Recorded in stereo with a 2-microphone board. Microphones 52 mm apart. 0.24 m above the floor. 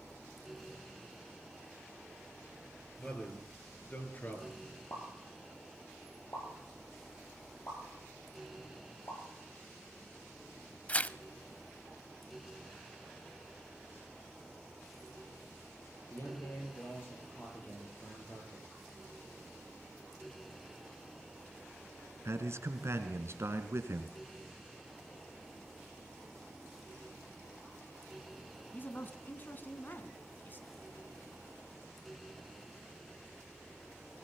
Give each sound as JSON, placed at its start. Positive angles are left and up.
{"t": 3.0, "sound": "a man speaking", "side_deg": 25, "distance_m": 5.0}
{"t": 4.9, "sound": "a pop", "side_deg": 55, "distance_m": 4.5}
{"t": 10.9, "sound": "tearing paper", "side_deg": 25, "distance_m": 0.6}
{"t": 16.1, "sound": "a man speaking", "side_deg": 45, "distance_m": 8.0}
{"t": 22.2, "sound": "a man speaking", "side_deg": -55, "distance_m": 2.5}
{"t": 28.7, "sound": "a man speaking", "side_deg": 35, "distance_m": 2.0}